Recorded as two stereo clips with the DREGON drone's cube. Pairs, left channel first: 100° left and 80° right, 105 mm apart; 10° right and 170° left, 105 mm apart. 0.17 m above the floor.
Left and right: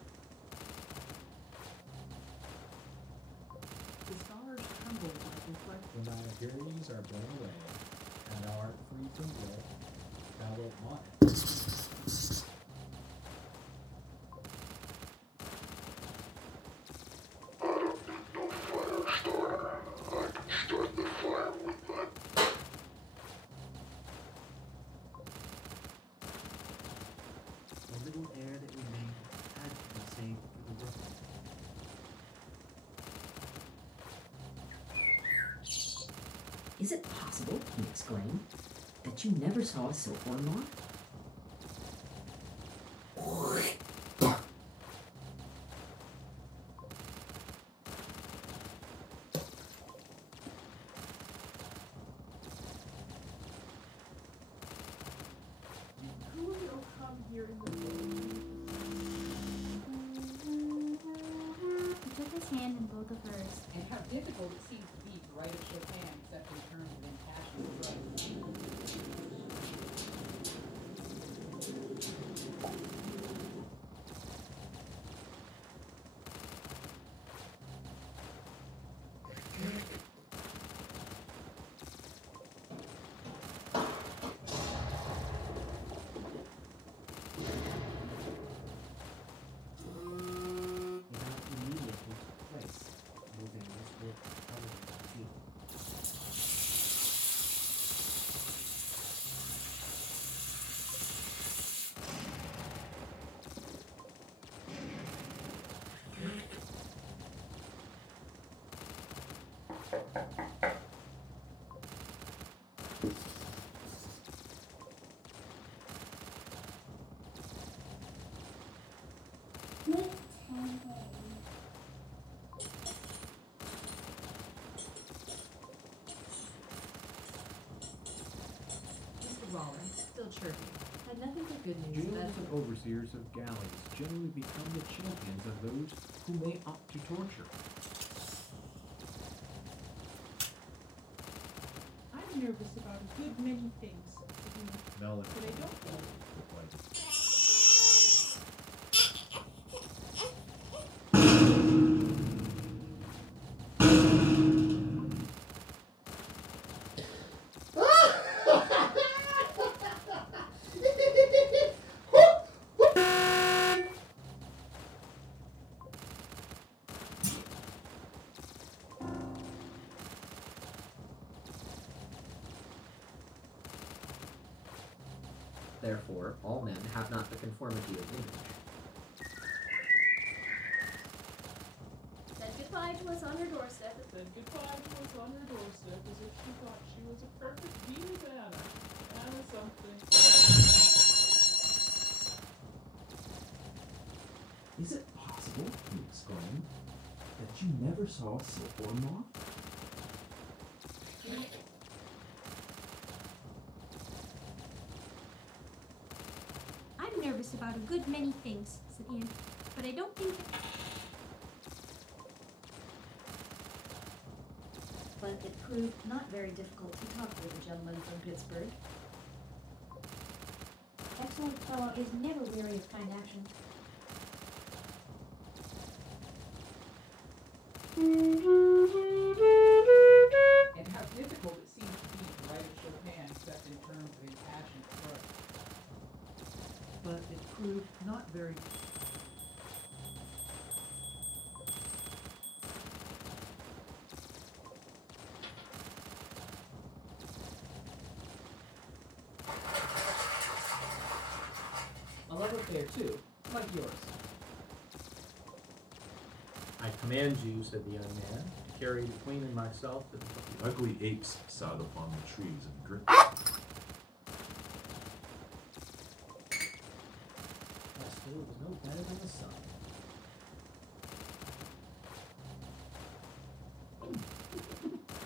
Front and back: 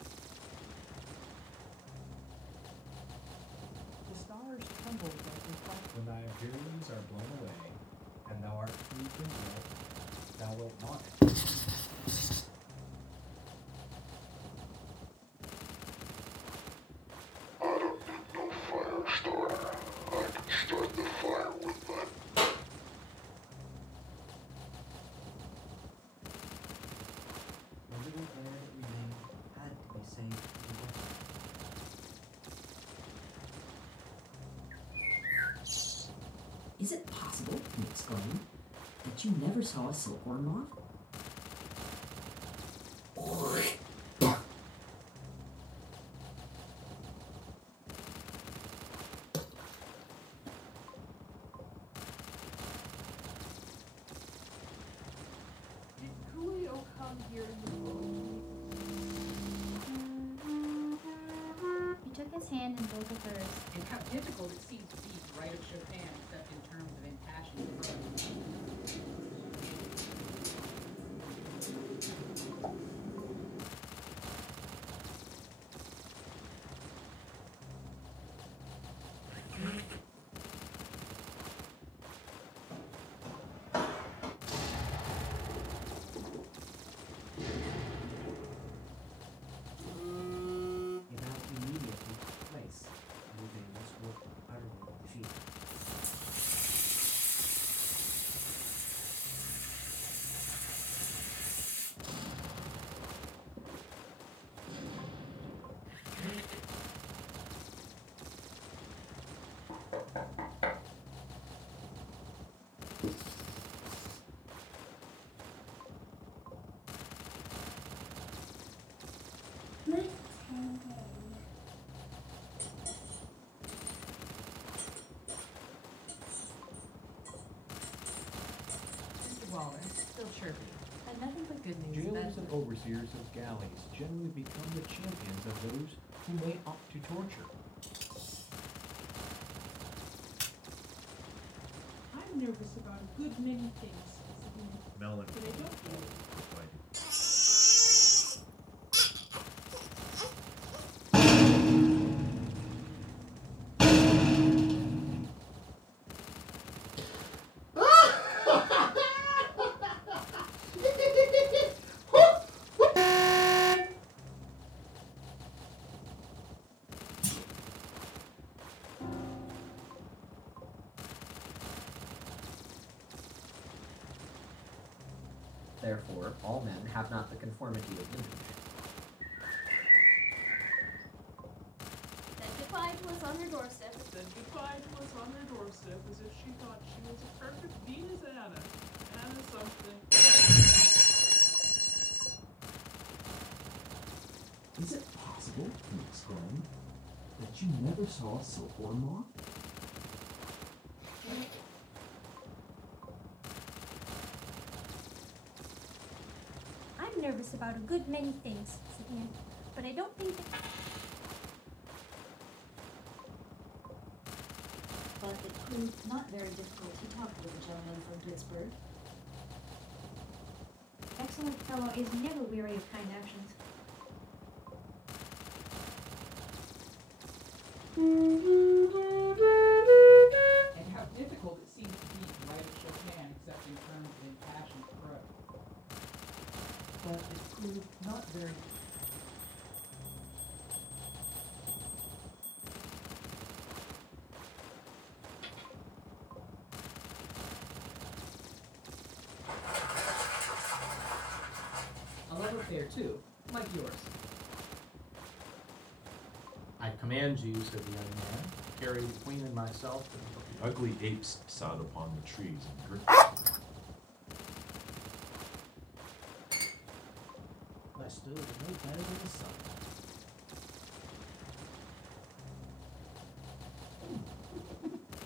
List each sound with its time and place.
4.1 s a woman speaking: 135° left, 1.2 m
5.9 s a man speaking: 65° right, 2 m
11.2 s writing: 80° right, 0.7 m
17.6 s laughter: 130° right, 1.3 m
22.4 s a clap: 35° right, 4.5 m
27.9 s a man speaking: 175° right, 1.7 m
34.7 s a bird: 120° left, 0.6 m
36.8 s a man speaking: straight ahead, 2 m
43.2 s throat clearing: 40° right, 5 m
49.3 s a splash: 55° right, 1.1 m
56.0 s a woman speaking: 80° right, 2 m
57.7 s a microwave: 175° right, 1.4 m
59.9 s a flute: 110° right, 0.8 m
62.0 s a woman speaking: 120° left, 1.1 m
63.7 s a woman speaking: 95° right, 3.5 m
67.6 s knocking: 65° right, 3.5 m
72.6 s a pop: 65° right, 4 m
79.2 s a squeak: 125° right, 0.7 m
82.7 s footsteps: 70° right, 4 m; by 84.3 s 75° right, 5 m
84.4 s an explosion: 50° right, 6 m
89.8 s a phone buzzing: 45° right, 5 m
91.1 s a man speaking: 90° right, 2.5 m
95.7 s a running tap: 80° right, 2.5 m
102.0 s an explosion: 160° right, 1.1 m
105.8 s a squeak: 125° right, 1.3 m
109.7 s knocking: 15° right, 2 m
113.0 s writing: 15° right, 2 m
119.9 s a child speaking: 95° right, 2.5 m
122.6 s cutlery clinking: 75° right, 2.5 m
129.2 s a woman speaking: 60° right, 1.7 m
131.9 s a man speaking: 120° left, 1.1 m
137.8 s tape being pulled: 85° right, 5.5 m
142.1 s a woman speaking: 5° right, 3 m
144.9 s a man speaking: 85° left, 1.4 m
146.9 s a baby crying: 120° left, 1.0 m
151.1 s a rattle: 90° right, 0.9 m
157.0 s laughter: 45° right, 3 m
163.0 s an alarm: 145° left, 0.8 m
167.2 s a clunk: 40° right, 5.5 m
169.0 s a piano: 10° left, 2 m
175.8 s a man speaking: 145° left, 1.4 m
179.2 s a bird: 175° left, 1.5 m
182.4 s a woman speaking: 120° right, 1.8 m
184.1 s a woman speaking: 100° right, 3 m
190.1 s a bell: 85° right, 0.7 m
194.8 s a man speaking: 45° right, 2 m
201.0 s a squeak: 60° right, 1.3 m
207.0 s a woman speaking: 175° right, 1.1 m
210.5 s a dropped coin: 65° right, 3 m
215.2 s a woman speaking: 155° left, 1.6 m
221.2 s a woman speaking: 90° right, 4.5 m
228.0 s a flute: 155° right, 0.8 m
230.7 s a woman speaking: 30° right, 2.5 m
237.0 s a woman speaking: 15° right, 1.5 m
238.7 s a bell: 80° right, 2.5 m
245.4 s a dropped coin: 45° right, 5 m
249.5 s crushing: 45° right, 6 m
252.3 s a man speaking: 55° right, 2.5 m
256.8 s a man speaking: 120° right, 1.9 m
260.5 s a man speaking: 115° right, 2.0 m
263.1 s a zipper: 10° right, 0.5 m
266.5 s a clink: 160° right, 1.3 m
268.0 s a man speaking: 45° right, 3 m
274.0 s a whoosh: 125° right, 1.4 m